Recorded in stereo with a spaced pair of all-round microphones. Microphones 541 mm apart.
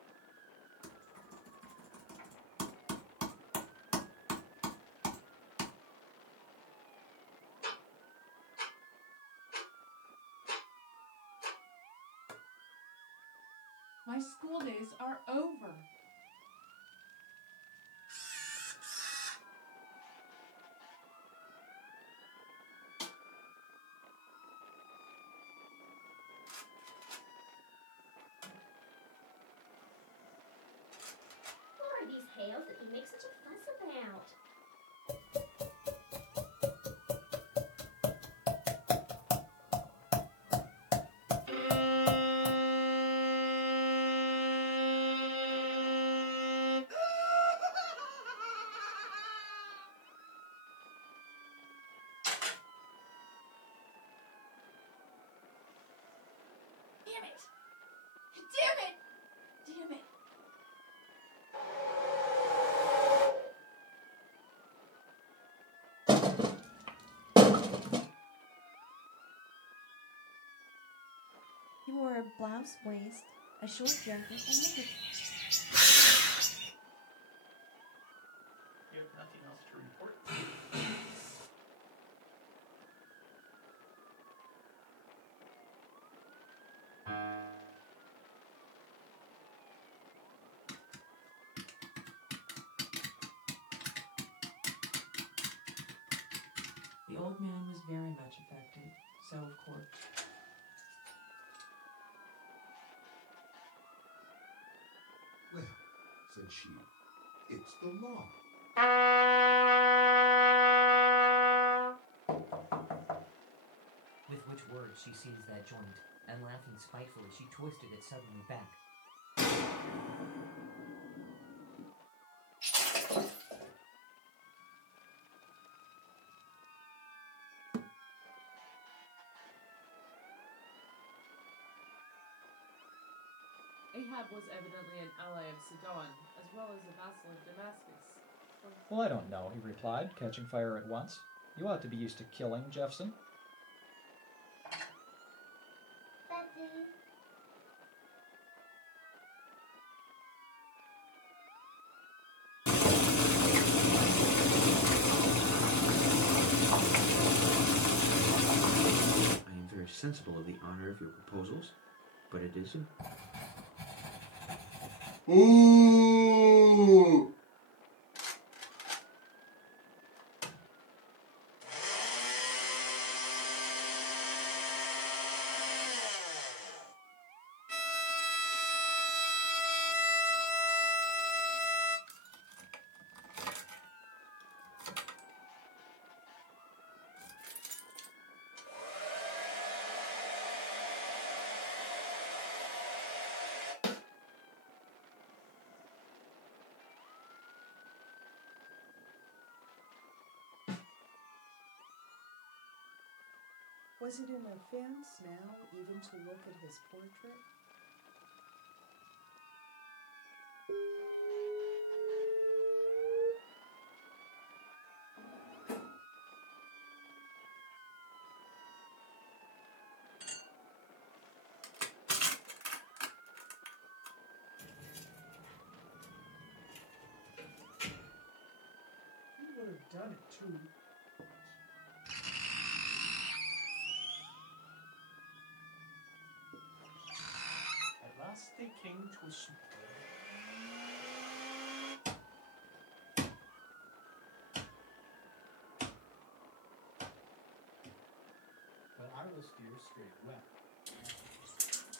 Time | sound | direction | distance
0.8 | typing on a keyboard | 30° right (ahead or behind) | 1.9 m
7.6 | ticking | 15° left (ahead or behind) | 1.2 m
12.3 | chopping | 60° right (ahead or behind) | 1.7 m
14.1 | a woman speaking | 50° right (ahead or behind) | 1.6 m
18.1 | a camera shutter | 50° right (ahead or behind) | 0.5 m
23.0 | a snare drum | 40° left (ahead or behind) | 1.6 m
26.5 | a rattle | 80° right | 1.6 m
31.8 | a woman speaking | 65° right (ahead or behind) | 2.5 m
35.1 | tapping | 75° left (ahead or behind) | 1.0 m
41.5 | a violin | 75° right (ahead or behind) | 1.4 m
46.9 | laughter | 30° right (ahead or behind) | 1.0 m
52.2 | a camera shutter | 80° right | 3 m
57.1 | a shout | 50° right (ahead or behind) | 1.7 m
61.5 | a whoosh | 55° right (ahead or behind) | 4 m
66.1 | a thud | 10° right (ahead or behind) | 0.5 m
71.9 | a woman speaking | 55° left (ahead or behind) | 0.7 m
73.8 | a bird | 50° right (ahead or behind) | 2.5 m
75.7 | a drill | 80° right | 3 m
78.9 | a man speaking | 70° right (ahead or behind) | 2.5 m
80.2 | throat clearing | 65° left (ahead or behind) | 1.9 m
87.1 | a piano | 60° right (ahead or behind) | 3.5 m
90.7 | tapping | 60° left (ahead or behind) | 2 m
97.1 | a woman speaking | 70° right (ahead or behind) | 2.5 m
99.9 | keys jangling | 65° right (ahead or behind) | 2.5 m
105.5 | a man speaking | 80° right | 2.5 m
108.8 | a trumpet | 40° left (ahead or behind) | 1.0 m
112.3 | knocking | 70° left (ahead or behind) | 0.8 m
114.3 | a man speaking | 45° right (ahead or behind) | 0.7 m
119.4 | a gunshot | 35° left (ahead or behind) | 0.6 m
122.6 | breaking glass | 70° right (ahead or behind) | 3 m
127.7 | a thud | 30° right (ahead or behind) | 0.5 m
133.9 | a woman speaking | 10° right (ahead or behind) | 1.1 m
138.9 | a man speaking | centre (ahead or behind) | 0.5 m
144.7 | cutlery clinking | 85° right | 3.5 m
146.3 | a child speaking | 30° left (ahead or behind) | 1.4 m
152.7 | boiling | 35° left (ahead or behind) | 0.9 m
159.5 | a man speaking | 30° right (ahead or behind) | 0.6 m
163.0 | writing | 55° right (ahead or behind) | 4 m
165.3 | a shout | 45° left (ahead or behind) | 1.4 m
168.2 | a rattle | 55° left (ahead or behind) | 1.0 m
171.6 | a blender | 40° left (ahead or behind) | 0.6 m
177.7 | a violin | 75° right (ahead or behind) | 1.5 m
182.1 | keys jangling | 35° right (ahead or behind) | 0.5 m
188.6 | a hair dryer | 60° right (ahead or behind) | 2.5 m
193.8 | a snare drum | 60° left (ahead or behind) | 1.2 m
200.7 | a snare drum | 80° left | 1.3 m
204.0 | a woman speaking | 70° right (ahead or behind) | 0.7 m
210.7 | an alarm | 50° right (ahead or behind) | 1.3 m
215.2 | a drawer | 50° left (ahead or behind) | 0.8 m
220.2 | a clink | 80° right | 3.5 m
221.6 | crushing | 30° right (ahead or behind) | 0.7 m
224.6 | keys jangling | 10° left (ahead or behind) | 1.2 m
229.4 | a woman speaking | 85° right | 2 m
231.2 | writing | 30° right (ahead or behind) | 0.7 m
238.0 | a man speaking | 75° right (ahead or behind) | 2.5 m
239.6 | a blender | 70° right (ahead or behind) | 2 m
242.1 | an alarm clock | 15° right (ahead or behind) | 0.6 m
249.0 | a man speaking | 45° left (ahead or behind) | 1.5 m
250.9 | crushing | 65° right (ahead or behind) | 3 m